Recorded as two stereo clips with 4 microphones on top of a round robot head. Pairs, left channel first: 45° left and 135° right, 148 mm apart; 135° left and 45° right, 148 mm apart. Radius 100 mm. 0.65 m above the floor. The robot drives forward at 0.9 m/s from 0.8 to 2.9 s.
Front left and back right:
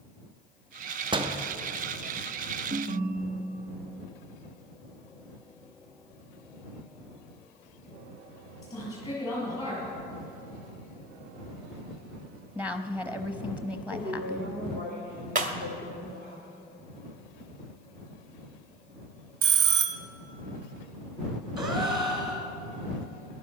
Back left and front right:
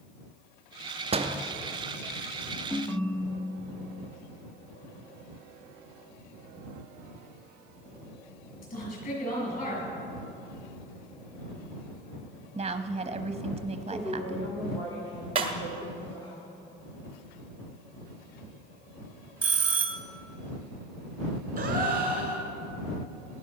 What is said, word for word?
Stop drinking on the harp. Now he had everything to make life happen.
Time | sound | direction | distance
1.1 | a door slam | 85° right | 0.9 m
2.7 | a ringtone | 140° right | 0.9 m
8.6 | a woman speaking | 110° left | 6 m
12.6 | a woman speaking | 60° right | 0.8 m
13.9 | a woman speaking | 160° right | 2.5 m
15.3 | breaking glass | 100° right | 1.1 m
19.4 | a bell | 125° right | 0.8 m
21.6 | a gasp | 75° right | 2.5 m